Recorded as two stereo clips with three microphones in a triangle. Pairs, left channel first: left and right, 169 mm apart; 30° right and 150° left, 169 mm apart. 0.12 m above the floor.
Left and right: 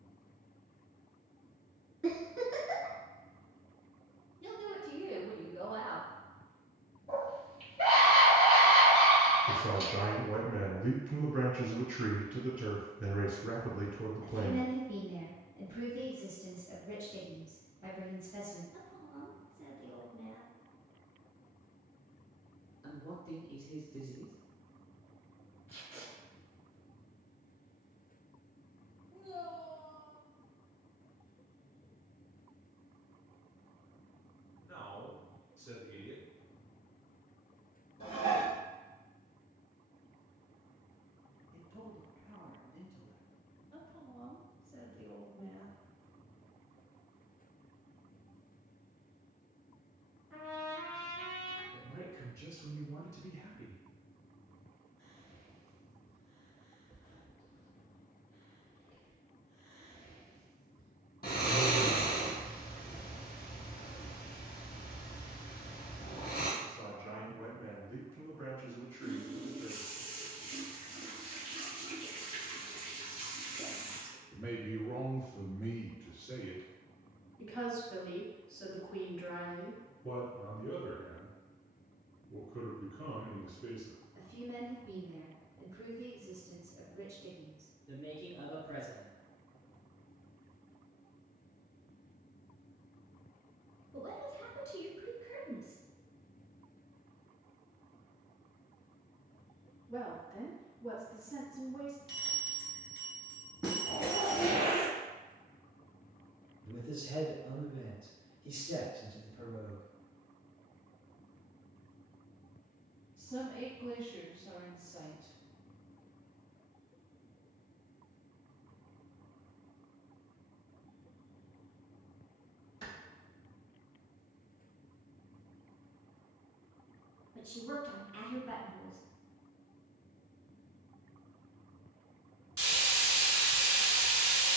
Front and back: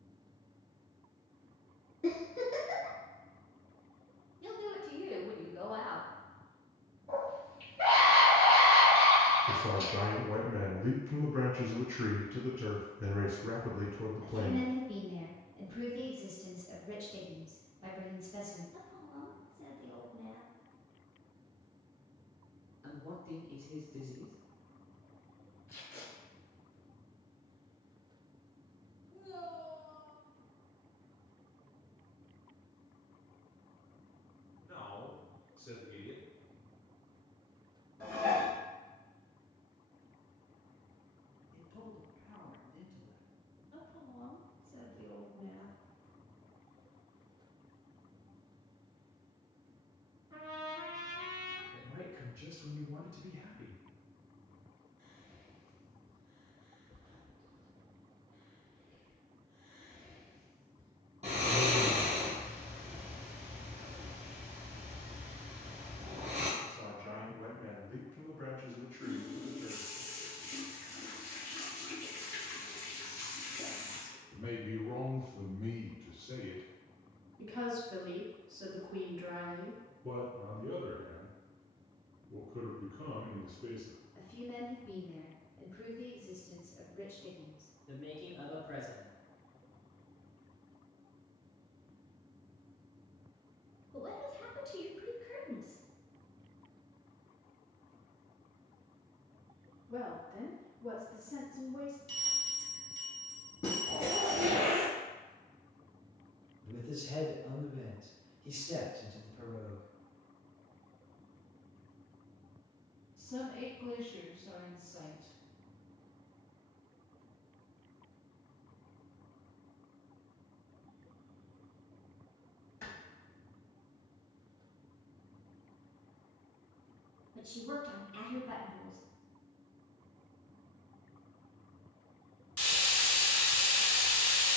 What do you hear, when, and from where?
2.0 s a giggle: straight ahead, 1.3 m
4.4 s a woman speaking: 100° left, 1.8 m
7.1 s a scream: 120° left, 1.9 m
9.5 s a man speaking: 160° right, 1.4 m
14.2 s a woman speaking: 95° left, 1.7 m
18.7 s a woman speaking: 165° left, 1.4 m
22.8 s a man speaking: 100° left, 1.1 m
25.7 s tape being pulled: 25° left, 1.4 m
29.1 s a man speaking: 85° right, 1.6 m
34.6 s a man speaking: 35° left, 1.1 m
38.0 s dishes clattering: 50° left, 1.2 m
41.5 s a man speaking: 25° left, 1.3 m
43.7 s a woman speaking: 125° left, 1.6 m
50.3 s a trumpet: straight behind, 1.2 m
51.7 s a man speaking: 105° left, 1.4 m
55.0 s whispering: 10° left, 1.6 m
61.2 s snoring: 105° left, 0.9 m
66.6 s a man speaking: 35° left, 1.7 m
69.0 s a running tap: 40° left, 1.5 m
74.3 s a man speaking: 90° left, 1.8 m
77.4 s a woman speaking: 165° left, 1.2 m
80.0 s a man speaking: 160° left, 1.3 m
84.2 s a woman speaking: 75° right, 1.1 m
87.9 s a man speaking: 55° left, 1.3 m
93.9 s a woman speaking: 60° left, 1.1 m
99.9 s a woman speaking: 30° left, 1.6 m
102.1 s a bell: 5° right, 0.9 m
103.8 s a zipper: 105° left, 1.6 m
106.6 s a man speaking: 95° left, 2.0 m
113.2 s a woman speaking: 40° left, 1.7 m
122.8 s a clap: 40° left, 1.3 m
127.3 s a woman speaking: 160° left, 1.8 m
132.6 s frying: 80° right, 1.5 m